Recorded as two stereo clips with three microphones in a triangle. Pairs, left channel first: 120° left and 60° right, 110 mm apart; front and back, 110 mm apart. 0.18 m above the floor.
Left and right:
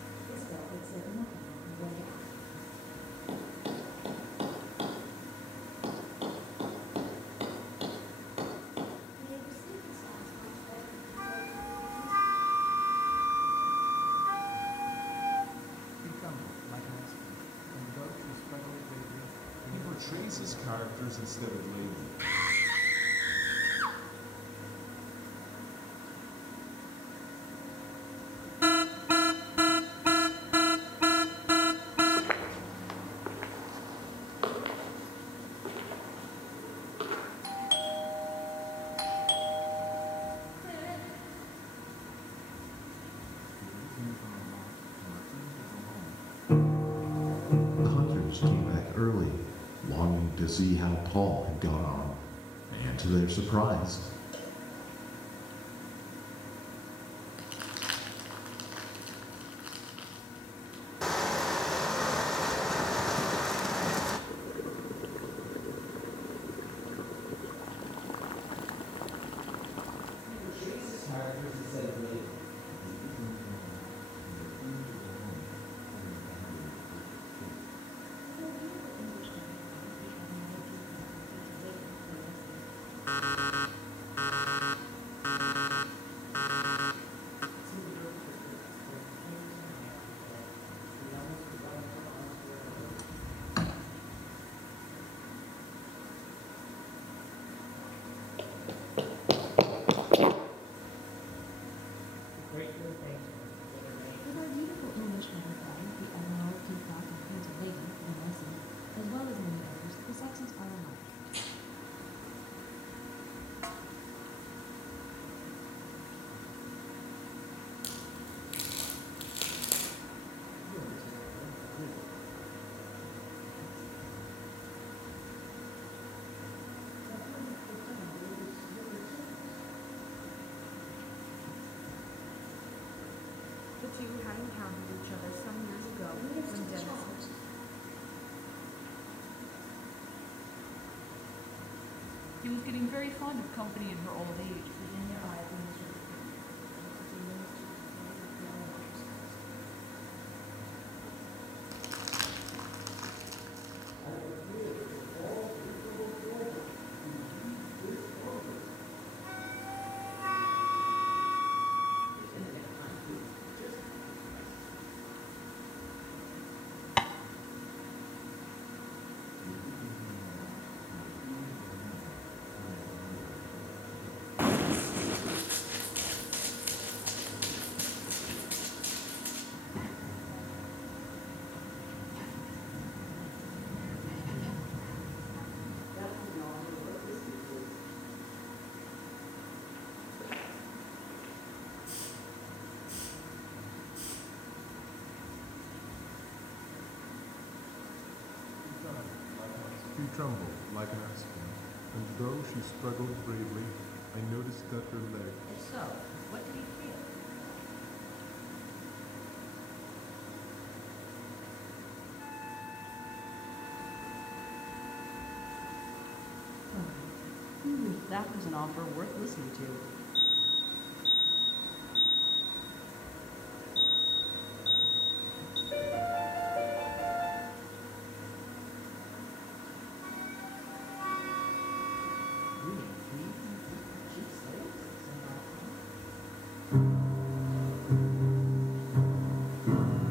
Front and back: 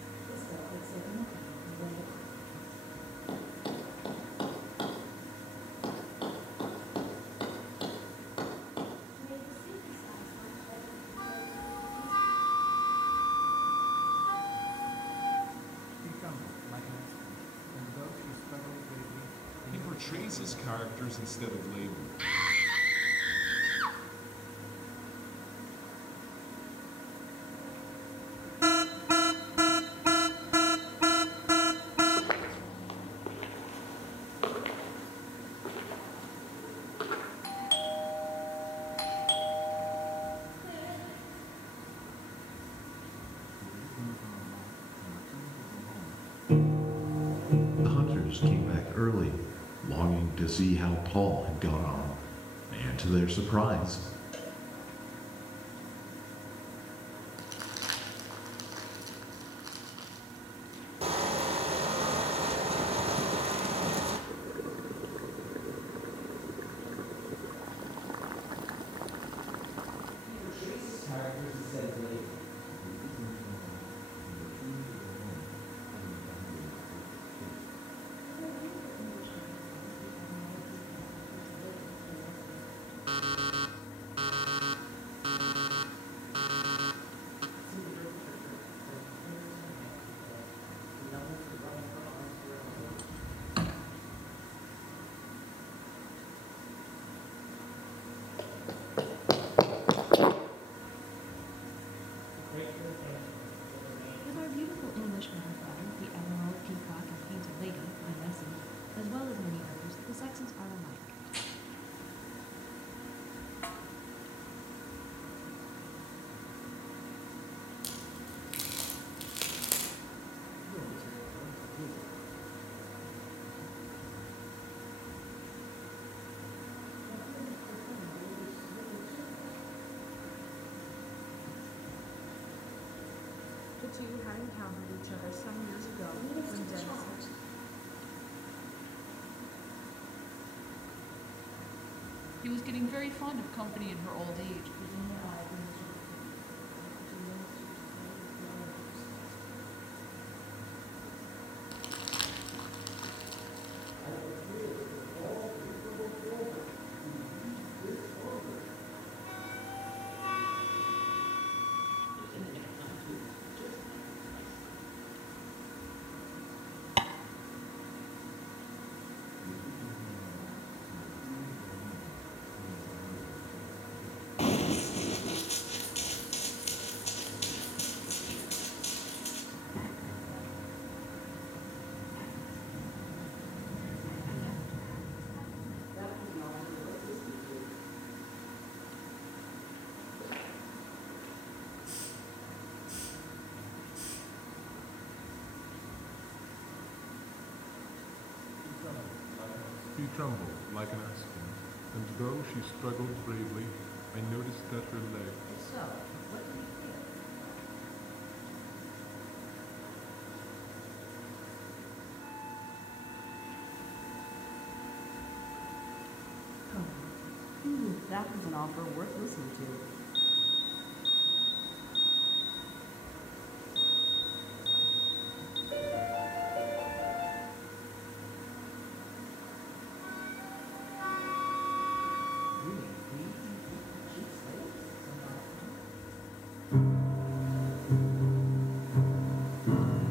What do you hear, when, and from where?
0.3 s a woman speaking: 160° left, 6 m
3.3 s a thud: 40° right, 2.5 m
9.2 s a woman speaking: 70° left, 7.5 m
11.2 s a flute: 10° right, 0.7 m
16.0 s a man speaking: 140° left, 1.5 m
19.7 s a man speaking: 85° right, 1.7 m
22.2 s a scream: 110° right, 1.4 m
28.6 s an alarm: 125° right, 0.9 m
32.2 s footsteps: 55° left, 1.8 m; by 37.2 s 40° right, 5.5 m
37.4 s a doorbell: 35° right, 1.7 m
40.6 s singing: 170° right, 3.5 m
43.6 s a man speaking: 50° left, 1.5 m
46.5 s a piano: 175° right, 0.6 m
47.8 s a man speaking: 80° left, 2 m
54.3 s a cowbell: 80° left, 2.5 m
57.4 s crumpling: 135° right, 2.5 m
61.0 s crushing: 155° right, 1.7 m
64.3 s boiling: 140° left, 0.5 m
70.3 s a man speaking: 90° left, 7.5 m
72.8 s a man speaking: 115° left, 3.5 m
78.3 s a woman speaking: 50° right, 4.5 m
83.1 s an alarm clock: 175° right, 0.7 m
87.6 s a man speaking: 105° left, 9.5 m
92.6 s a sliding door: 165° left, 1.7 m
98.4 s running footsteps: 60° right, 2 m; by 100.4 s 40° right, 0.7 m
102.4 s a man speaking: 170° left, 3.5 m
104.2 s a woman speaking: 85° left, 1.7 m
111.2 s tearing paper: 85° right, 5 m
113.6 s a snare drum: 45° right, 0.8 m
117.8 s a crack: 90° left, 3.5 m
120.6 s a man speaking: 85° left, 2.5 m
127.1 s a man speaking: 175° left, 4 m
133.8 s a woman speaking: 55° left, 1.8 m
136.1 s a woman speaking: 30° right, 3.5 m
142.4 s a woman speaking: 85° left, 1.3 m
144.8 s a woman speaking: 35° left, 4 m
151.7 s crumpling: 10° right, 1.6 m
154.0 s a man speaking: 110° left, 9.5 m
159.2 s a flute: 5° left, 1.4 m
162.2 s a man speaking: straight behind, 5 m
167.0 s tapping: 160° right, 0.7 m
169.4 s a man speaking: 120° left, 5 m
174.4 s running footsteps: 10° left, 1.0 m; by 179.4 s 15° left, 3.5 m
179.5 s a child speaking: 10° left, 0.6 m
185.9 s a woman speaking: 65° left, 9.5 m
190.2 s footsteps: 50° left, 9 m
191.8 s a hiss: 95° left, 10 m
198.6 s a man speaking: 110° right, 6 m
200.0 s a man speaking: 105° right, 1.6 m
205.5 s a man speaking: 35° left, 2 m
212.2 s a flute: 20° left, 2 m
216.7 s a woman speaking: 80° right, 3.5 m
218.1 s a woman speaking: 50° left, 1.4 m
220.2 s a fire alarm: 95° right, 4 m
225.7 s a piano: straight behind, 7.5 m
230.0 s a flute: 80° left, 10 m
232.6 s a man speaking: 115° right, 2 m
236.7 s a piano: 20° right, 2 m